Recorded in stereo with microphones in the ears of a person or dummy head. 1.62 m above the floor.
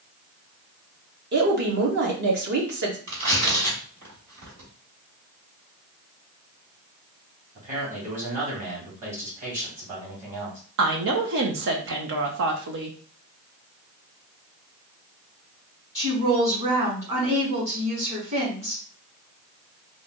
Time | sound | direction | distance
1.3 | a woman speaking | 60° right (ahead or behind) | 1.3 m
3.1 | tearing paper | 55° right (ahead or behind) | 2 m
7.5 | a man speaking | 40° right (ahead or behind) | 2 m
10.8 | a woman speaking | 65° right (ahead or behind) | 1.1 m
15.9 | a woman speaking | 35° right (ahead or behind) | 2 m